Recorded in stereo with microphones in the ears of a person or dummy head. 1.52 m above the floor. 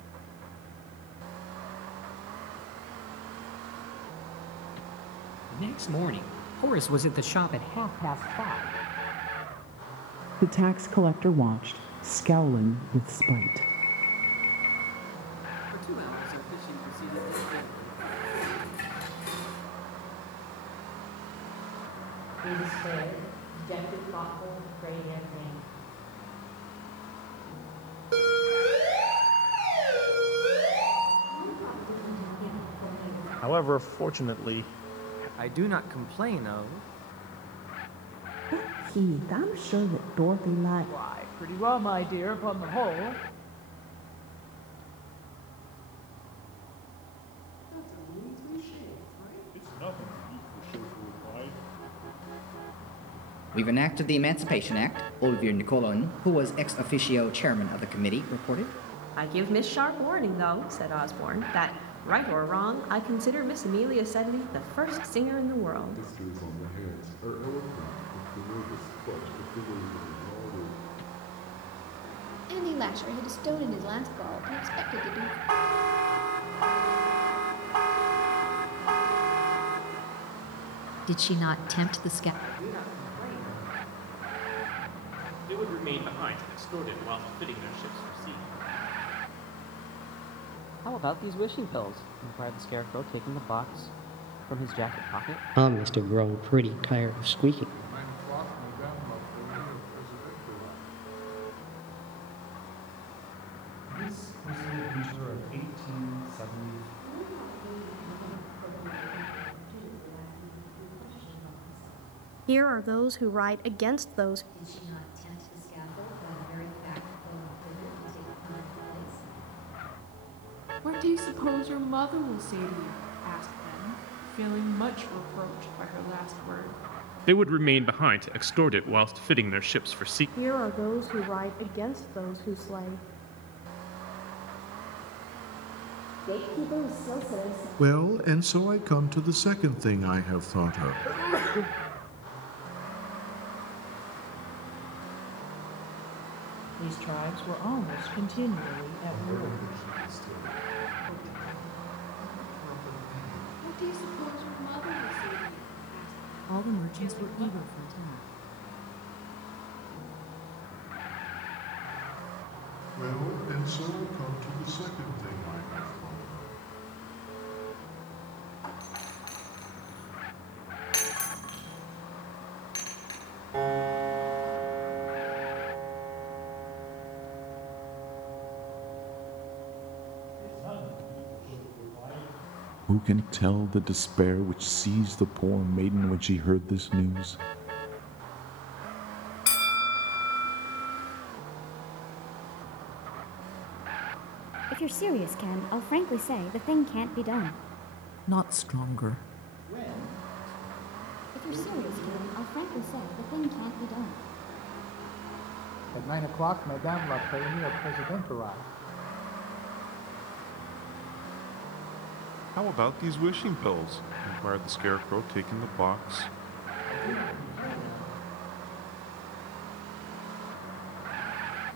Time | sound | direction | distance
5.5 | a man speaking | 30° left (ahead or behind) | 2.5 m
10.4 | a woman speaking | 40° right (ahead or behind) | 0.5 m
13.2 | an alarm | 25° left (ahead or behind) | 3.5 m
15.7 | a man speaking | 80° left | 3.5 m
17.1 | dishes clattering | 45° left (ahead or behind) | 5 m
22.4 | a woman speaking | 10° left (ahead or behind) | 6.5 m
28.1 | a siren | 85° right | 9.5 m
31.3 | a woman speaking | 75° left (ahead or behind) | 7 m
33.4 | a man speaking | 15° left (ahead or behind) | 0.9 m
35.4 | a man speaking | 75° right (ahead or behind) | 1.2 m
38.5 | a woman speaking | 45° right (ahead or behind) | 1.3 m
40.9 | a woman speaking | 15° left (ahead or behind) | 1.8 m
47.7 | a woman speaking | 65° left (ahead or behind) | 5 m
49.5 | a man speaking | 25° left (ahead or behind) | 3 m
53.5 | a man speaking | 40° left (ahead or behind) | 1.3 m
59.2 | a woman speaking | 85° right | 2.5 m
66.0 | a man speaking | 30° left (ahead or behind) | 4.5 m
72.5 | a woman speaking | 20° right (ahead or behind) | 3.5 m
75.5 | a buzzer | 60° right (ahead or behind) | 3 m
81.1 | a woman speaking | 65° left (ahead or behind) | 1.3 m
82.4 | a man speaking | 35° right (ahead or behind) | 6 m
85.5 | a man speaking | 20° right (ahead or behind) | 5.5 m
90.8 | a man speaking | 20° left (ahead or behind) | 0.9 m
95.6 | a man speaking | 35° right (ahead or behind) | 0.9 m
97.8 | a man speaking | 65° right (ahead or behind) | 4.5 m
103.9 | a man speaking | centre (ahead or behind) | 6.5 m
107.0 | a woman speaking | 70° right (ahead or behind) | 8 m
112.5 | a woman speaking | 70° right (ahead or behind) | 0.6 m
114.5 | a woman speaking | 40° left (ahead or behind) | 8 m
120.8 | a woman speaking | 75° right (ahead or behind) | 2.5 m
127.3 | a man speaking | 50° right (ahead or behind) | 0.6 m
130.4 | a woman speaking | 10° left (ahead or behind) | 1.9 m
136.3 | a woman speaking | 15° left (ahead or behind) | 3.5 m
137.8 | a man speaking | 85° right | 1.0 m
141.1 | a sneeze | 10° left (ahead or behind) | 1.6 m
146.8 | a woman speaking | 25° left (ahead or behind) | 2.5 m
149.1 | a man speaking | 90° right | 6.5 m
153.6 | a woman speaking | 50° left (ahead or behind) | 4.5 m
156.5 | a woman speaking | 55° left (ahead or behind) | 1.2 m
163.0 | a man speaking | 15° left (ahead or behind) | 8 m
168.6 | a doorbell | 20° left (ahead or behind) | 3.5 m
173.5 | a piano | 15° right (ahead or behind) | 5.5 m
180.4 | a man speaking | 20° right (ahead or behind) | 9.5 m
182.9 | a man speaking | 30° right (ahead or behind) | 0.6 m
189.5 | a bell | 70° left (ahead or behind) | 3.5 m
194.7 | a woman speaking | 35° left (ahead or behind) | 1.0 m
198.3 | a woman speaking | 60° left (ahead or behind) | 0.6 m
199.7 | a man speaking | 70° right (ahead or behind) | 4.5 m
201.3 | a woman speaking | 25° left (ahead or behind) | 3 m
205.9 | a man speaking | 15° left (ahead or behind) | 1.8 m
212.6 | a man speaking | 65° right (ahead or behind) | 1.0 m
216.8 | a man speaking | 45° left (ahead or behind) | 7.5 m